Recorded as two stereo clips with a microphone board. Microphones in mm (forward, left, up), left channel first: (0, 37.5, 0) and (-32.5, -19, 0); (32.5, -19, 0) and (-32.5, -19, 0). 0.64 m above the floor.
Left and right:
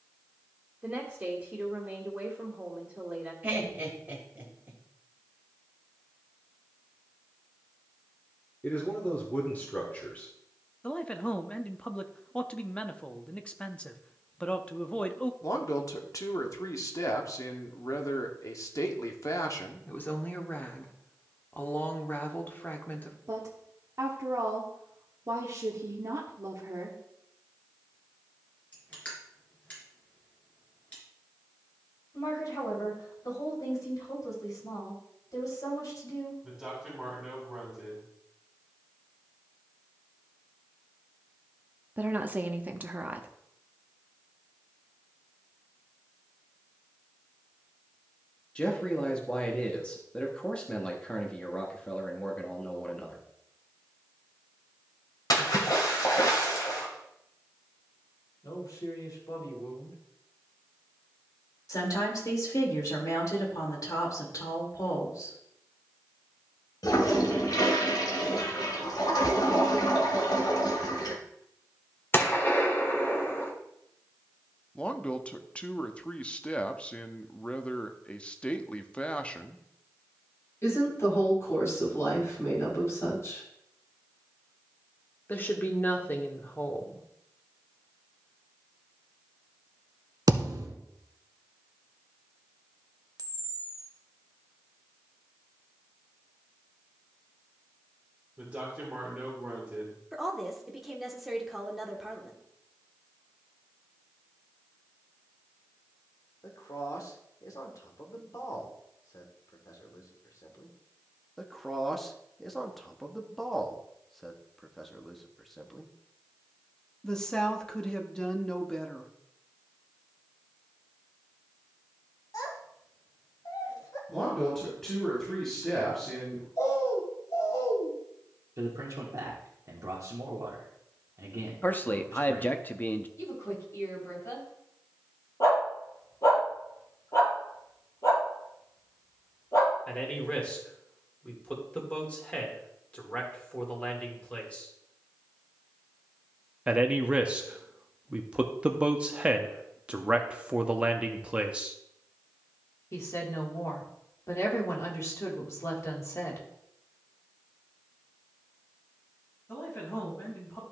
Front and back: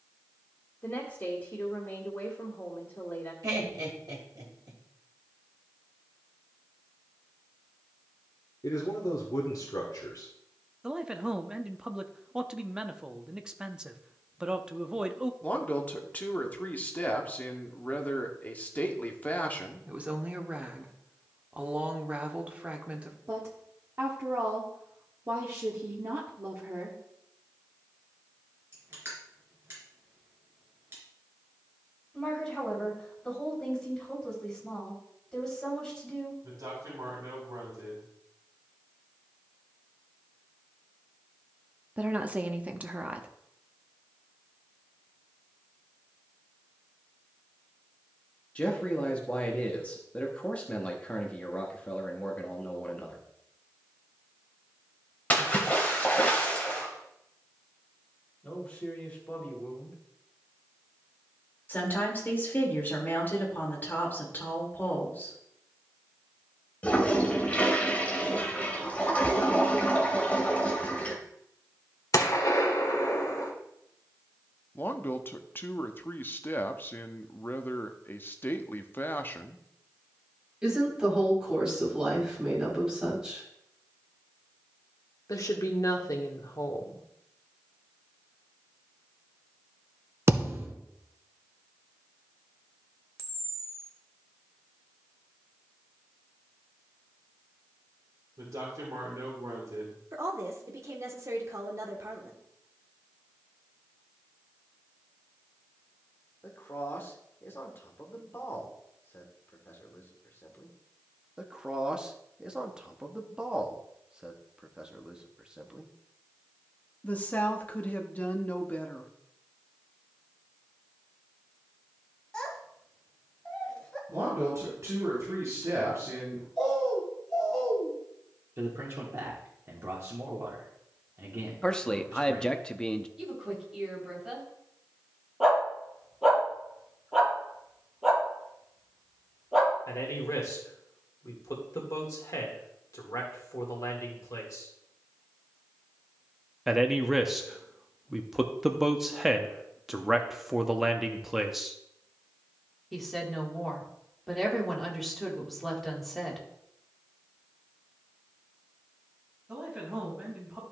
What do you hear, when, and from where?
0.8 s a woman speaking: 50° right, 2 m
3.4 s laughter: straight behind, 2.5 m
8.6 s a man speaking: 5° right, 1.4 m
10.8 s a man speaking: 115° left, 0.6 m
15.4 s a man speaking: 60° left, 1.2 m
19.9 s a woman speaking: 115° left, 1.3 m
23.3 s a woman speaking: 140° right, 1.3 m
28.7 s crushing: 130° left, 4 m
32.1 s a woman speaking: 80° left, 4 m
36.4 s a man speaking: 150° left, 3.5 m
42.0 s a woman speaking: 140° right, 0.7 m
48.5 s a man speaking: 20° left, 1.0 m
55.3 s a splash: 65° left, 2.5 m
58.4 s a man speaking: 70° left, 3.5 m
61.7 s a woman speaking: 55° left, 2.5 m
66.8 s a toilet flushing: 65° left, 1.4 m
72.1 s a gunshot: 10° left, 1.8 m
74.8 s a man speaking: 5° left, 0.6 m
80.6 s a woman speaking: 105° left, 4.5 m
85.3 s a woman speaking: 5° left, 1.3 m
90.3 s a thud: 135° right, 1.4 m
93.2 s a camera shutter: 135° right, 0.9 m
98.4 s a man speaking: 175° left, 2 m
100.1 s a woman speaking: 155° left, 1.6 m
106.4 s a man speaking: 50° left, 1.7 m
111.4 s a man speaking: 145° left, 1.0 m
117.0 s a woman speaking: 5° right, 0.9 m
122.3 s a child speaking: 80° left, 3 m
124.1 s a man speaking: 145° left, 4.5 m
126.6 s a bird: 90° left, 4.5 m
128.6 s a man speaking: 140° right, 1.6 m
131.6 s a man speaking: 65° left, 0.6 m
133.2 s a woman speaking: 105° left, 4 m
135.4 s a dog barking: 100° left, 4 m
139.9 s a man speaking: 5° right, 2 m
146.7 s a man speaking: 105° right, 0.6 m
152.9 s a woman speaking: 90° left, 1.9 m
159.5 s a man speaking: 110° left, 3 m